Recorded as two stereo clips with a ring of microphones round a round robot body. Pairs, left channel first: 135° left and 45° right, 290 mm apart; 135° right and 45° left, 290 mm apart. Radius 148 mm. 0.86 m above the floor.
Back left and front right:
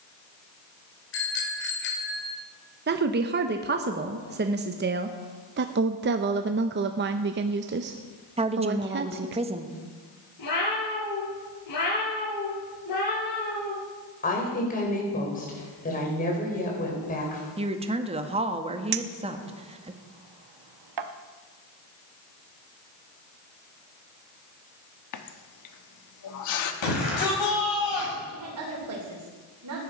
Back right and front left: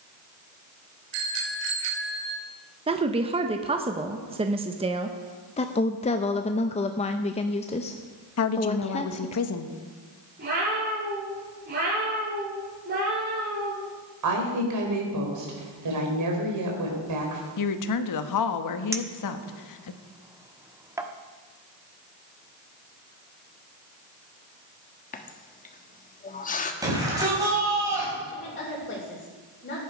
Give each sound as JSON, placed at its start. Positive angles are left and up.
{"t": 1.1, "sound": "a bicycle bell", "azimuth_deg": 85, "distance_m": 3.0}
{"t": 2.9, "sound": "a woman speaking", "azimuth_deg": -15, "distance_m": 0.8}
{"t": 5.6, "sound": "a woman speaking", "azimuth_deg": -75, "distance_m": 0.6}
{"t": 8.4, "sound": "a woman speaking", "azimuth_deg": -110, "distance_m": 1.0}
{"t": 10.4, "sound": "a cat meowing", "azimuth_deg": 105, "distance_m": 6.5}
{"t": 14.2, "sound": "a woman speaking", "azimuth_deg": 70, "distance_m": 4.0}
{"t": 17.6, "sound": "a woman speaking", "azimuth_deg": -115, "distance_m": 1.0}
{"t": 18.9, "sound": "a clink", "azimuth_deg": -35, "distance_m": 0.9}
{"t": 25.1, "sound": "a running tap", "azimuth_deg": 160, "distance_m": 1.2}
{"t": 26.8, "sound": "a shout", "azimuth_deg": 125, "distance_m": 6.5}
{"t": 28.3, "sound": "a woman speaking", "azimuth_deg": -70, "distance_m": 3.0}